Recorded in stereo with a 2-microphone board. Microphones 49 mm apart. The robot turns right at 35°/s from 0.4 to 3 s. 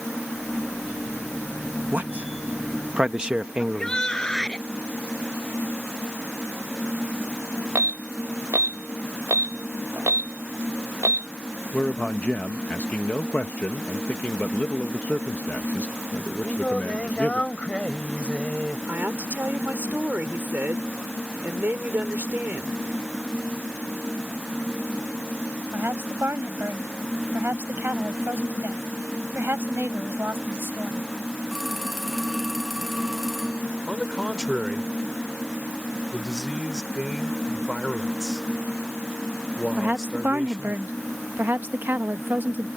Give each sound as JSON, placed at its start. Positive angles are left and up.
{"t": 1.9, "sound": "a man speaking", "side_deg": -40}
{"t": 3.6, "sound": "a shout", "side_deg": 15}
{"t": 7.8, "sound": "an alarm", "side_deg": -90}
{"t": 11.7, "sound": "a man speaking", "side_deg": 35}
{"t": 16.4, "sound": "singing", "side_deg": 25}
{"t": 18.9, "sound": "a woman speaking", "side_deg": -40}
{"t": 25.7, "sound": "a woman speaking", "side_deg": -50}
{"t": 31.5, "sound": "a phone ringing", "side_deg": -5}
{"t": 33.9, "sound": "a man speaking", "side_deg": -5}
{"t": 39.8, "sound": "a woman speaking", "side_deg": -45}